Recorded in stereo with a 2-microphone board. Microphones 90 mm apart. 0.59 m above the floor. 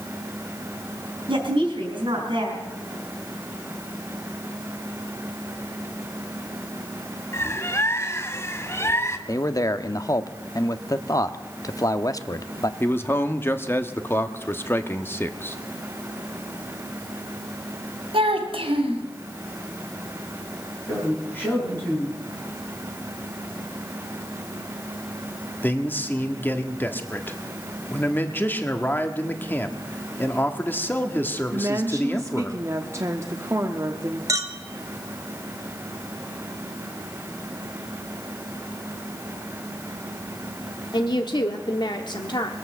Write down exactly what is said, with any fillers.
Yet Dmitri was not there. They were there in the hope and with the thought to fly westward, but he was home just as the clocks were striking six. Things seemed getting desperate when a magician arrived in the camp and offered to sell his services to the emperor. The man she was speaking of turned to the corner of the... And you, too, have been married some time.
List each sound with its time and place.
1.3 s a woman speaking: 65° right (ahead or behind), 4.5 m
7.3 s a bird: 30° left (ahead or behind), 1.0 m
9.3 s a man speaking: 40° left (ahead or behind), 0.7 m
12.8 s a man speaking: 25° left (ahead or behind), 0.8 m
18.1 s a child speaking: 85° right, 2.5 m
20.9 s a man speaking: 20° left (ahead or behind), 6 m
25.6 s a man speaking: 20° left (ahead or behind), 1.2 m
31.5 s a woman speaking: 30° right (ahead or behind), 1.1 m
34.3 s a clink: 40° right (ahead or behind), 1.2 m
40.9 s a woman speaking: 55° left (ahead or behind), 1.0 m